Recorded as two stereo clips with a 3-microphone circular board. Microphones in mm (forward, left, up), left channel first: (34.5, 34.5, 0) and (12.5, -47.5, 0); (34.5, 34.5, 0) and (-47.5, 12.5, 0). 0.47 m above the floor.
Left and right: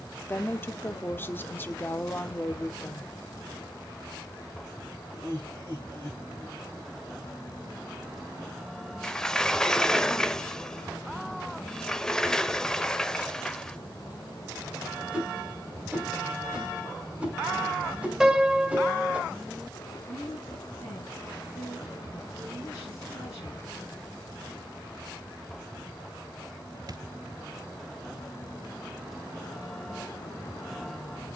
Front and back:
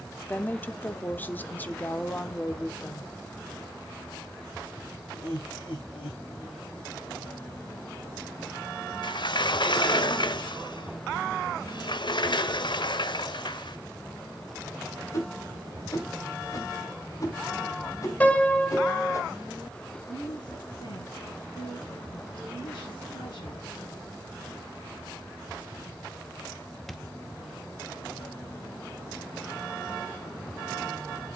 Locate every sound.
0.3 s a woman speaking: 55° left, 0.7 m
5.1 s laughter: 5° left, 3.5 m
9.0 s a sliding door: 10° right, 0.6 m
15.1 s a whoosh: 30° right, 3 m
18.2 s a piano: 30° right, 0.8 m
19.9 s a woman speaking: 20° left, 5.5 m
26.9 s a thud: 75° right, 0.8 m